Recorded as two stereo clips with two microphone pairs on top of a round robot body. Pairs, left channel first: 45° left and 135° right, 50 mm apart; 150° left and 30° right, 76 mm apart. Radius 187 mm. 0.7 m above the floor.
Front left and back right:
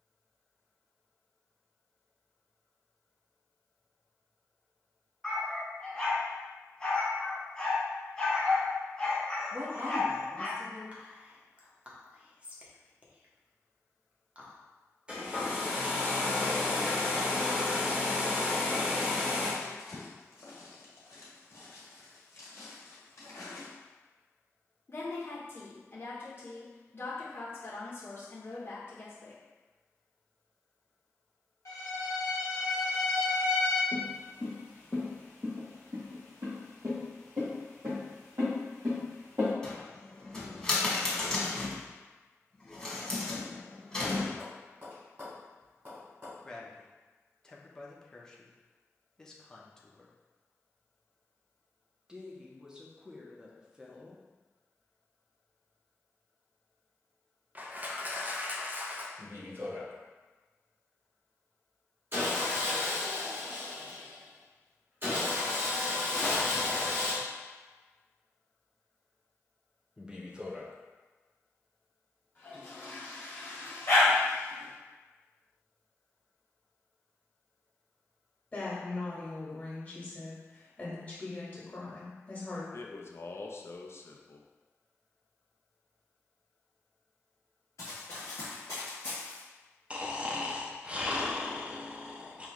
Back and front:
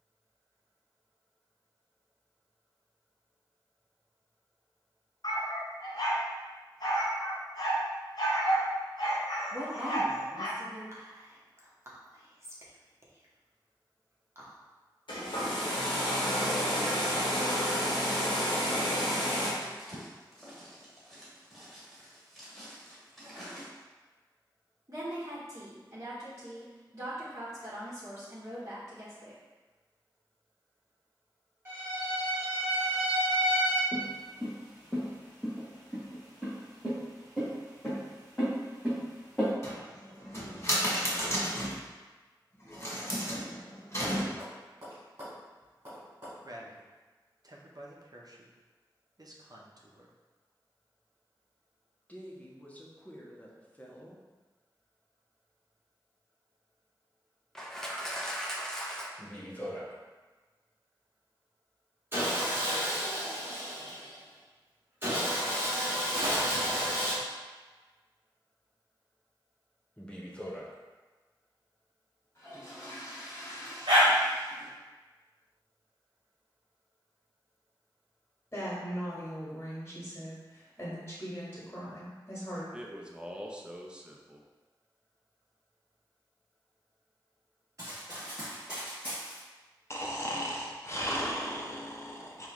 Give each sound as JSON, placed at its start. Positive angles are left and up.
{"t": 5.2, "sound": "a dog barking", "azimuth_deg": 115, "distance_m": 1.5}
{"t": 9.5, "sound": "a woman speaking", "azimuth_deg": -105, "distance_m": 1.3}
{"t": 10.9, "sound": "whispering", "azimuth_deg": -80, "distance_m": 1.2}
{"t": 15.1, "sound": "a hair dryer", "azimuth_deg": 150, "distance_m": 0.9}
{"t": 19.6, "sound": "a drawer", "azimuth_deg": 60, "distance_m": 1.2}
{"t": 24.9, "sound": "a woman speaking", "azimuth_deg": 15, "distance_m": 1.1}
{"t": 31.6, "sound": "a violin", "azimuth_deg": 25, "distance_m": 0.9}
{"t": 33.9, "sound": "footsteps", "azimuth_deg": 50, "distance_m": 1.0}
{"t": 39.6, "sound": "a cupboard door", "azimuth_deg": 120, "distance_m": 1.8}
{"t": 44.4, "sound": "tapping", "azimuth_deg": -85, "distance_m": 1.4}
{"t": 46.4, "sound": "a man speaking", "azimuth_deg": -35, "distance_m": 0.9}
{"t": 52.1, "sound": "a woman speaking", "azimuth_deg": 165, "distance_m": 1.1}
{"t": 57.5, "sound": "crushing", "azimuth_deg": -150, "distance_m": 0.9}
{"t": 59.2, "sound": "a man speaking", "azimuth_deg": -155, "distance_m": 1.5}
{"t": 62.1, "sound": "sawing", "azimuth_deg": -95, "distance_m": 1.7}
{"t": 66.1, "sound": "an explosion", "azimuth_deg": -25, "distance_m": 0.5}
{"t": 70.0, "sound": "a man speaking", "azimuth_deg": 175, "distance_m": 0.8}
{"t": 72.3, "sound": "a toilet flushing", "azimuth_deg": 100, "distance_m": 1.0}
{"t": 73.9, "sound": "a dog barking", "azimuth_deg": -15, "distance_m": 0.9}
{"t": 78.5, "sound": "a woman speaking", "azimuth_deg": 105, "distance_m": 1.5}
{"t": 82.7, "sound": "a man speaking", "azimuth_deg": 60, "distance_m": 0.7}
{"t": 87.8, "sound": "running footsteps", "azimuth_deg": 15, "distance_m": 1.1}
{"t": 89.9, "sound": "snoring", "azimuth_deg": 165, "distance_m": 0.8}